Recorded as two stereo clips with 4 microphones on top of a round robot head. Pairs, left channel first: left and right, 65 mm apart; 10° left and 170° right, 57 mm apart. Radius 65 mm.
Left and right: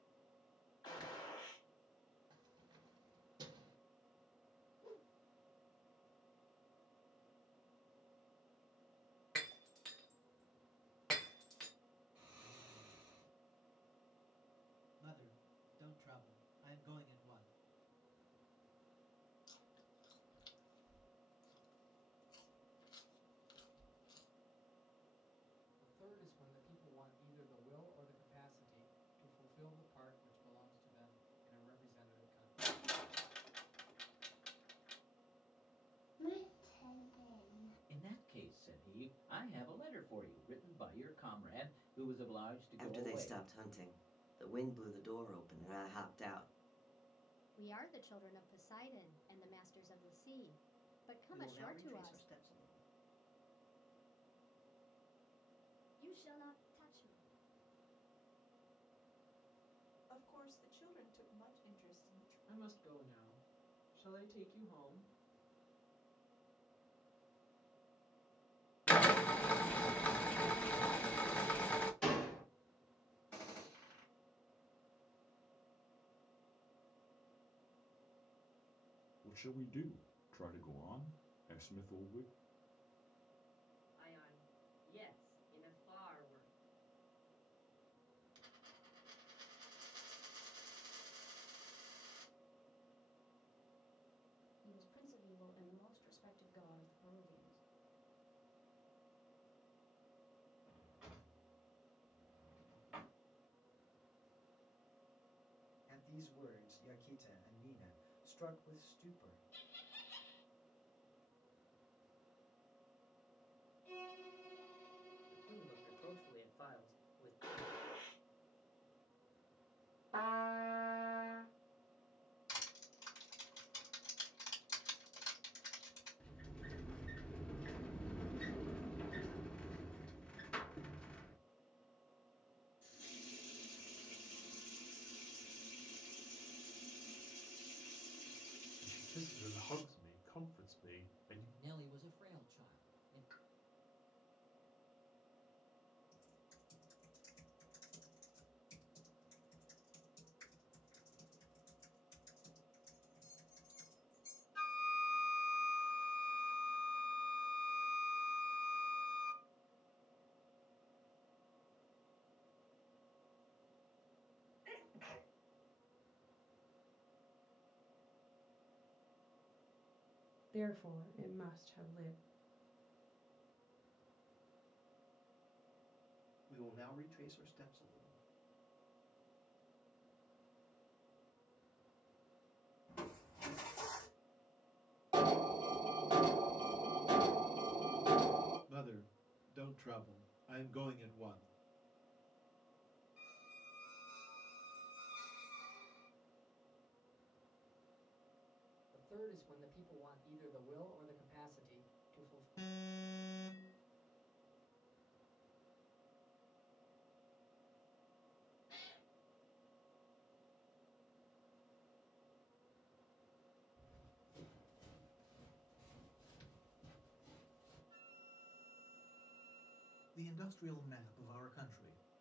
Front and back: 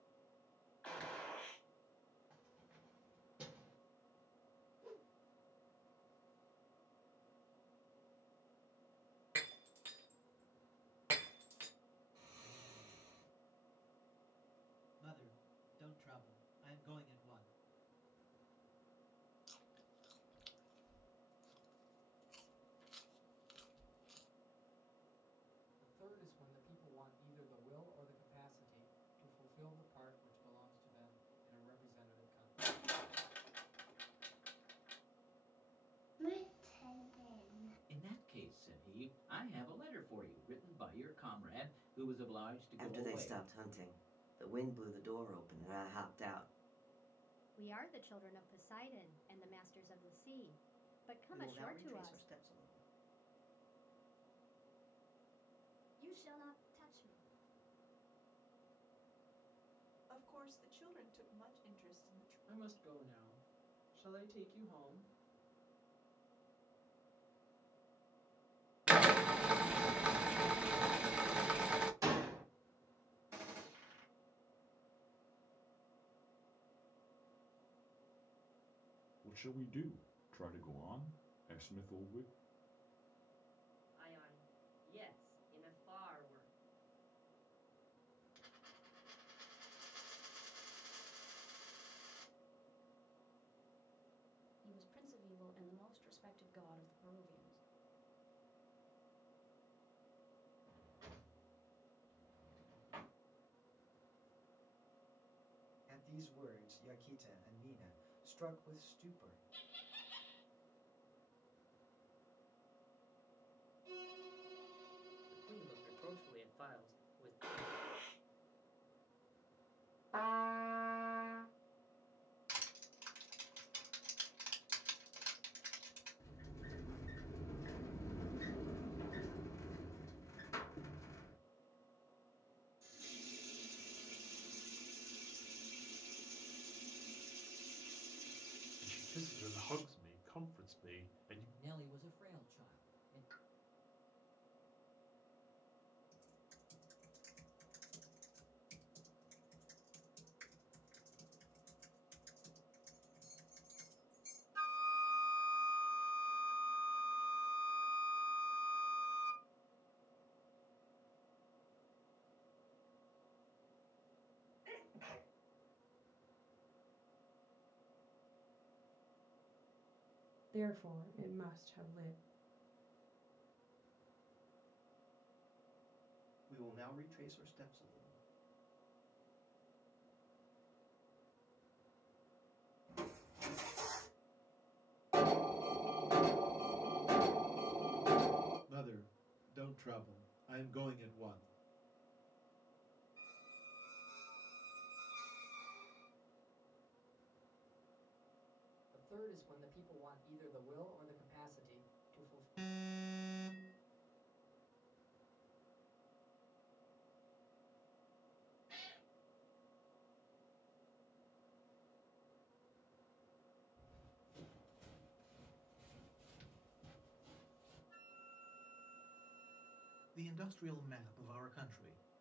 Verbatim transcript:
Mother, don't trouble. I am going at one. The third is when the people want either the will or the capacity to fulfill the part which belongs to them in a representative context. Written. In that case, said he, I have a letter for you, written by your comrade, who was obliged to go away. After they stopped hunting, the wind blew the door open and I hopped out. We are the children of Poseidon and the masters of the sea. But come ashore to us. Our steps a little. You shall not touch me. Of course, the children took much interest in the trip. I must go now. Shall I take you home? What shall we do? Try to go on? asked Smith Oldwick. Ion, yes, in a far worse. He was Prince of Evil and the most respected god of the Peruvians. At these words, Yaquita and Nina, struck with stupor, The queen looked reproachfully at Files with... She kisses and hugs me, comforts me, and... Nellie was a frail child. And... Therefore, it must have lived. We will now retrace our steps a little. Mother, don't trouble. I am going at one. The third is when the people want either the will or the capacity to fulfill. The industrial map of our country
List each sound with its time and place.
0.8 s a gunshot: 85° left, 1.0 m
2.3 s keys jangling: 95° right, 0.8 m
4.8 s a whoosh: 125° left, 1.2 m
9.3 s breaking glass: 175° left, 0.5 m
12.2 s snoring: 170° right, 1.2 m
15.0 s a man speaking: 90° right, 1.1 m
19.5 s chewing: 100° left, 0.6 m
25.8 s a man speaking: 170° left, 1.8 m
32.6 s a rattle: 25° left, 0.7 m
36.2 s a child speaking: 90° left, 0.7 m
37.9 s a man speaking: 145° left, 1.8 m
42.8 s a man speaking: 175° left, 0.9 m
47.6 s a woman speaking: 60° left, 0.5 m
51.3 s a man speaking: 150° left, 1.1 m
56.0 s a woman speaking: 155° left, 1.3 m
60.1 s a woman speaking: 120° left, 1.2 m
62.5 s a woman speaking: 145° left, 1.9 m
68.9 s a drill: 135° left, 0.7 m
72.0 s a door slam: 170° left, 1.5 m
73.3 s a gunshot: 160° left, 1.2 m
79.2 s a man speaking: 65° left, 0.6 m
84.0 s a man speaking: 155° left, 1.9 m
88.3 s a dropped coin: 90° right, 0.9 m
94.6 s a woman speaking: 110° left, 0.9 m
100.7 s a drawer: 175° right, 1.2 m
105.9 s a man speaking: 140° left, 2 m
109.5 s laughter: 60° left, 0.7 m
113.8 s a violin: 160° left, 0.6 m
115.3 s a man speaking: 110° left, 1.0 m
117.4 s a gunshot: 130° left, 1.9 m
120.1 s a trumpet: 110° right, 0.7 m
122.5 s crushing: 135° left, 2.5 m
126.2 s a sliding door: 15° left, 0.6 m
132.8 s a running tap: 160° left, 1.6 m
138.8 s a man speaking: 110° left, 1.0 m
141.6 s a man speaking: 115° right, 0.8 m
143.3 s a pop: 170° right, 1.2 m
146.1 s typing on a keyboard: 140° left, 2 m
152.9 s a bell: 130° left, 1.6 m
154.6 s a flute: straight behind, 1.1 m
164.7 s a sneeze: 175° right, 1.4 m
170.5 s a woman speaking: 175° right, 0.5 m
176.5 s a man speaking: 155° left, 1.3 m
182.9 s crushing: 155° left, 2.0 m
185.1 s an alarm: 115° right, 0.7 m
188.7 s a man speaking: 170° right, 1.2 m
193.2 s a squeak: 20° right, 0.8 m
198.9 s a man speaking: 170° left, 2.5 m
202.6 s an alarm: 115° left, 1.6 m
208.7 s a cat meowing: 125° left, 2.0 m
213.8 s running footsteps: 30° left, 1.2 m; by 217.8 s 140° left, 2.5 m
217.9 s a flute: 115° right, 1.1 m
220.2 s a man speaking: 120° left, 0.9 m